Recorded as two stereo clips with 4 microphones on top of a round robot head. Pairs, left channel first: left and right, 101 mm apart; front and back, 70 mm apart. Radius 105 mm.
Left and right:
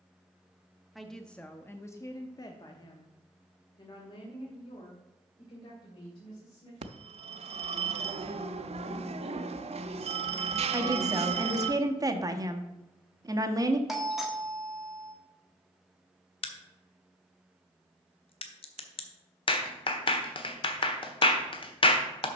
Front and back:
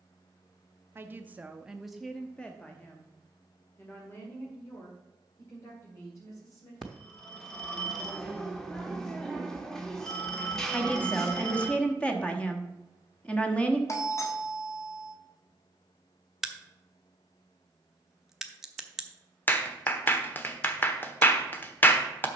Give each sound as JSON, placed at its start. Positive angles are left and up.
{"t": 0.9, "sound": "a woman speaking", "azimuth_deg": 180, "distance_m": 0.9}
{"t": 6.8, "sound": "a phone ringing", "azimuth_deg": -80, "distance_m": 0.7}
{"t": 10.7, "sound": "a woman speaking", "azimuth_deg": -60, "distance_m": 1.2}
{"t": 13.9, "sound": "a doorbell", "azimuth_deg": -5, "distance_m": 1.5}
{"t": 16.4, "sound": "a crack", "azimuth_deg": 95, "distance_m": 1.2}
{"t": 19.5, "sound": "a clap", "azimuth_deg": 60, "distance_m": 1.3}